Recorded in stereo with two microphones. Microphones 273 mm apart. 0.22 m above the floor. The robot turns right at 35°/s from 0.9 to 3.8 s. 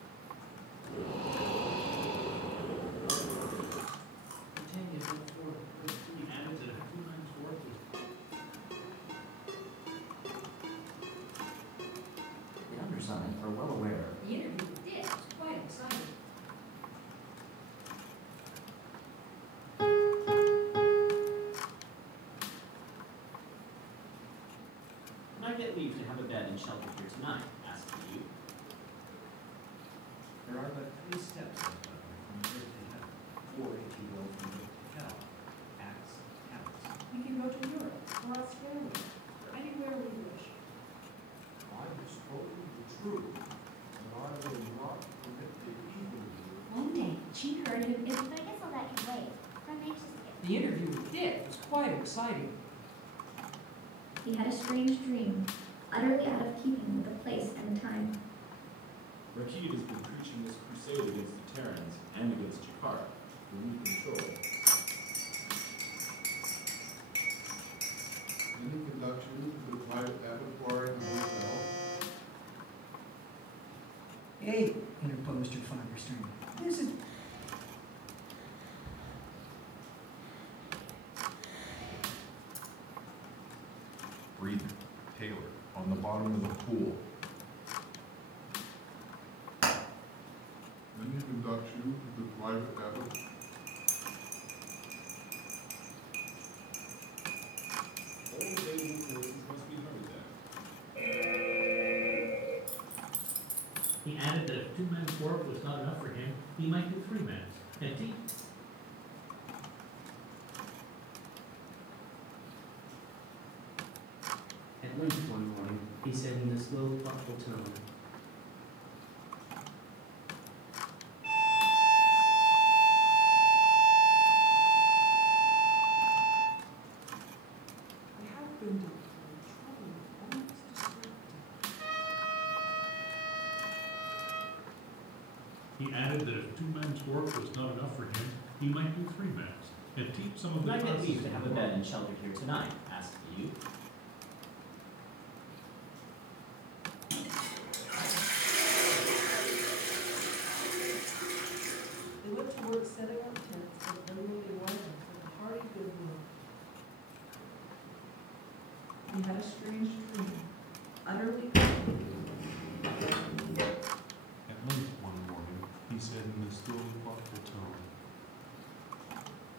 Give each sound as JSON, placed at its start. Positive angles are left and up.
{"t": 1.0, "sound": "breathing", "azimuth_deg": 95, "distance_m": 4.5}
{"t": 3.1, "sound": "chewing", "side_deg": -50, "distance_m": 2.0}
{"t": 4.5, "sound": "a woman speaking", "side_deg": 55, "distance_m": 3.0}
{"t": 6.2, "sound": "a man speaking", "side_deg": 55, "distance_m": 2.5}
{"t": 7.9, "sound": "a ringtone", "side_deg": -25, "distance_m": 3.0}
{"t": 12.7, "sound": "a man speaking", "side_deg": 10, "distance_m": 1.7}
{"t": 14.2, "sound": "a woman speaking", "side_deg": -70, "distance_m": 3.5}
{"t": 19.8, "sound": "a piano", "side_deg": 15, "distance_m": 0.9}
{"t": 25.4, "sound": "a man speaking", "side_deg": 20, "distance_m": 3.0}
{"t": 30.5, "sound": "a man speaking", "side_deg": 0, "distance_m": 1.7}
{"t": 37.1, "sound": "a woman speaking", "side_deg": -30, "distance_m": 2.5}
{"t": 41.7, "sound": "a man speaking", "side_deg": -20, "distance_m": 1.6}
{"t": 46.7, "sound": "a woman speaking", "side_deg": -35, "distance_m": 2.0}
{"t": 48.3, "sound": "a woman speaking", "side_deg": 5, "distance_m": 1.3}
{"t": 50.4, "sound": "a woman speaking", "side_deg": 25, "distance_m": 1.5}
{"t": 54.2, "sound": "a woman speaking", "side_deg": -50, "distance_m": 3.5}
{"t": 59.4, "sound": "a man speaking", "side_deg": -55, "distance_m": 2.0}
{"t": 63.9, "sound": "cutlery clinking", "side_deg": 60, "distance_m": 2.5}
{"t": 68.5, "sound": "a man speaking", "side_deg": -30, "distance_m": 1.8}
{"t": 71.0, "sound": "a buzzer", "side_deg": -60, "distance_m": 3.0}
{"t": 74.4, "sound": "a man speaking", "side_deg": 5, "distance_m": 1.5}
{"t": 77.0, "sound": "whispering", "side_deg": -30, "distance_m": 1.6}
{"t": 82.5, "sound": "scissors", "side_deg": 70, "distance_m": 1.0}
{"t": 84.4, "sound": "a man speaking", "side_deg": 5, "distance_m": 1.1}
{"t": 89.6, "sound": "hammering", "side_deg": -65, "distance_m": 2.5}
{"t": 90.9, "sound": "a man speaking", "side_deg": -5, "distance_m": 2.0}
{"t": 93.1, "sound": "cutlery clinking", "side_deg": -25, "distance_m": 1.0}
{"t": 98.3, "sound": "a man speaking", "side_deg": 0, "distance_m": 3.5}
{"t": 101.0, "sound": "an alarm", "side_deg": 20, "distance_m": 1.6}
{"t": 102.7, "sound": "keys jangling", "side_deg": -15, "distance_m": 1.0}
{"t": 104.0, "sound": "a man speaking", "side_deg": -5, "distance_m": 2.0}
{"t": 108.3, "sound": "scissors", "side_deg": 45, "distance_m": 1.7}
{"t": 114.8, "sound": "a man speaking", "side_deg": -35, "distance_m": 4.5}
{"t": 121.2, "sound": "a violin", "side_deg": -5, "distance_m": 1.0}
{"t": 128.2, "sound": "a woman speaking", "side_deg": 0, "distance_m": 2.0}
{"t": 131.8, "sound": "a trumpet", "side_deg": -60, "distance_m": 1.3}
{"t": 135.8, "sound": "a man speaking", "side_deg": 50, "distance_m": 1.7}
{"t": 140.6, "sound": "a man speaking", "side_deg": 20, "distance_m": 1.4}
{"t": 147.1, "sound": "a toilet flushing", "side_deg": -35, "distance_m": 1.1}
{"t": 152.2, "sound": "a woman speaking", "side_deg": 30, "distance_m": 1.4}
{"t": 159.1, "sound": "a woman speaking", "side_deg": 45, "distance_m": 3.0}
{"t": 161.5, "sound": "a sliding door", "side_deg": 30, "distance_m": 0.8}
{"t": 164.5, "sound": "a man speaking", "side_deg": 25, "distance_m": 1.0}